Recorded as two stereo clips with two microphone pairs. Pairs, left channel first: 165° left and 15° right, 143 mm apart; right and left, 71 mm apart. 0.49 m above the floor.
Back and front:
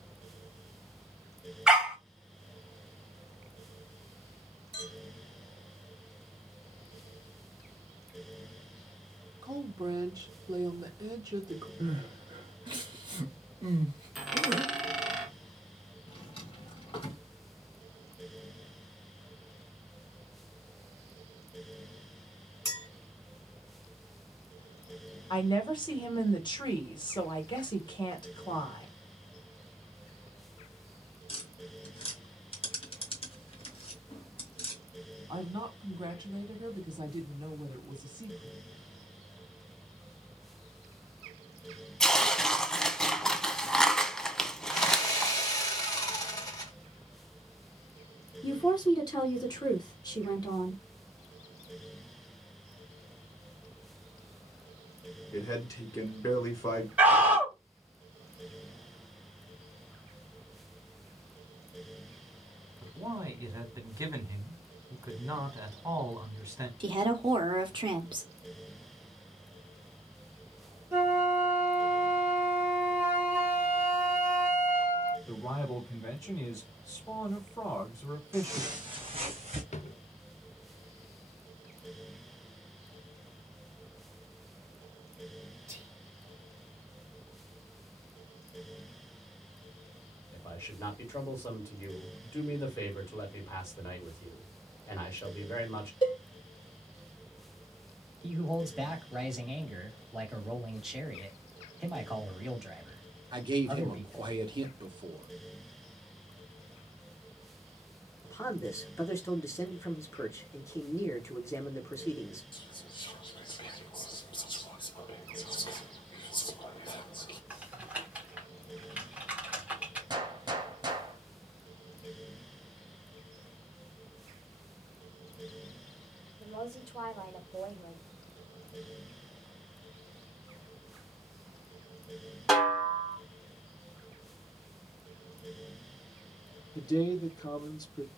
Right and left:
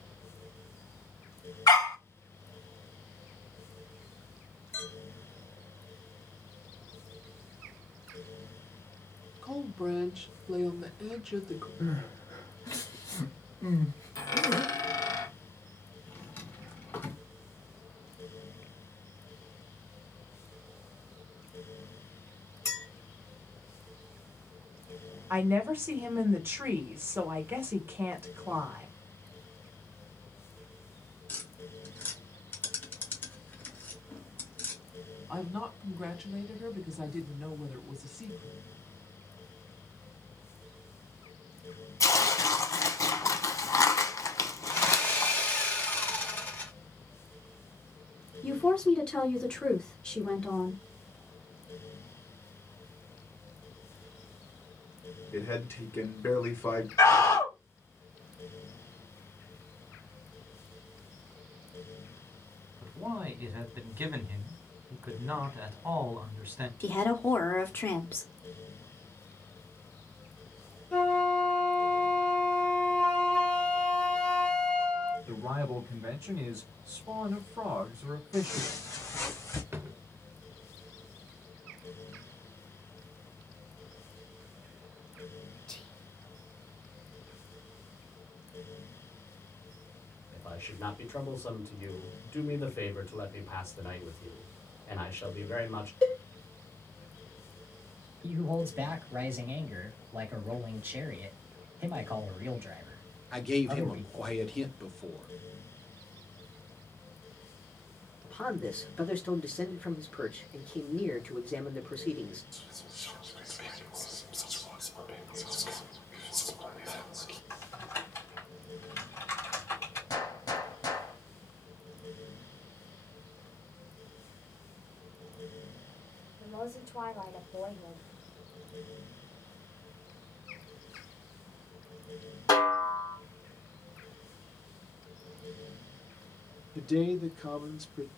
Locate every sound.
1.7 s a dog barking: 100° right, 1.9 m
4.7 s a clink: 140° right, 1.4 m
9.4 s a woman speaking: 15° left, 1.1 m
11.8 s crying: 70° right, 1.1 m
14.2 s a dropped coin: 105° right, 1.3 m
16.1 s a drawer: 145° right, 1.4 m
22.6 s a clink: 130° right, 2 m
25.3 s a woman speaking: 125° left, 1.4 m
31.3 s tapping: 150° right, 1.5 m
35.3 s a woman speaking: 10° left, 1.5 m
42.0 s tearing paper: 115° right, 0.5 m
44.7 s sawing: 140° right, 1.4 m
48.4 s a woman speaking: 160° right, 1.1 m
55.3 s a man speaking: 135° right, 2.5 m
57.0 s a scream: 95° right, 2.0 m
62.8 s a man speaking: 45° left, 1.6 m
66.8 s a woman speaking: 50° right, 1.0 m
70.9 s a flute: 55° right, 1.3 m
75.3 s a man speaking: 110° left, 1.4 m
78.3 s footsteps: 85° right, 0.9 m; by 79.6 s 50° right, 1.4 m
79.7 s a drawer: 140° left, 0.5 m
85.7 s whispering: 30° right, 1.2 m
90.3 s a man speaking: 130° right, 2.5 m
96.0 s a cowbell: 155° right, 1.7 m
98.2 s a man speaking: 70° left, 1.5 m
103.3 s a man speaking: 10° right, 0.8 m
108.2 s a man speaking: 145° right, 1.0 m
112.5 s whispering: straight behind, 1.1 m
117.5 s typing on a keyboard: 90° right, 1.3 m
120.1 s a gunshot: 75° right, 0.8 m
126.4 s a woman speaking: 110° right, 2 m
132.5 s a snare drum: 110° right, 1.7 m
136.8 s a man speaking: 175° right, 0.8 m